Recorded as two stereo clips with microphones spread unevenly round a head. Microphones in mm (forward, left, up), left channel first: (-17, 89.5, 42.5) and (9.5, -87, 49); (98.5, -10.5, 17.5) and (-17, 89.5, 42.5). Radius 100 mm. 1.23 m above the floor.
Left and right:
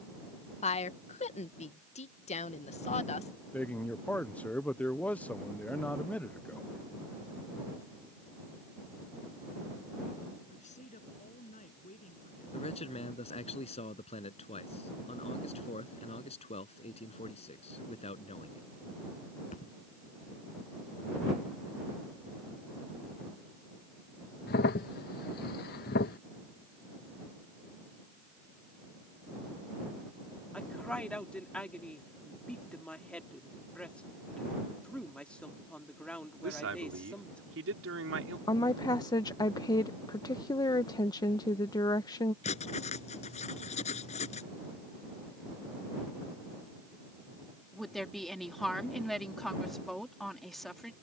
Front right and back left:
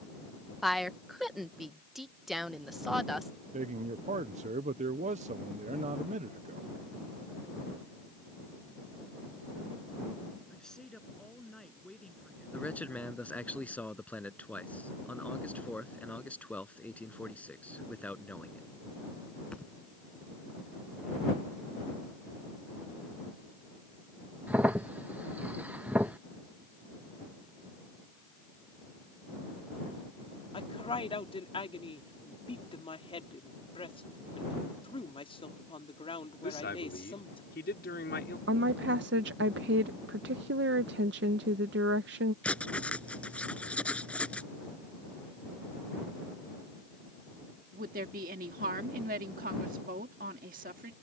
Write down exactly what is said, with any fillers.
Fire couldn't be deep down in the sawdust. Begging your pardon, sir, but there was someone there not a minute ago. I've stayed up all night waiting for him. The wretched man thus actually saw the planet twice, on August fourth and August twelfth, eighteen forty-six, without knowing it. I cried out in agony, and beat my head in the breast, and threw myself upon the ground where this I, I lay summoned. He did during my ill- On my passage, I paid particular attention to the direction. Would there be any harm in letting Congress vote on a suffrage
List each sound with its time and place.
0.6 s a woman speaking: 45° left
3.5 s a man speaking: 175° left
10.5 s a woman speaking: 45° left
12.5 s a man speaking: 40° left
19.5 s a thud: 45° left
24.5 s a crack: 60° left
30.5 s a woman speaking: 15° left
36.4 s a man speaking: 80° right
38.5 s a woman speaking: 170° left
42.4 s writing: 40° left
47.7 s a woman speaking: 175° right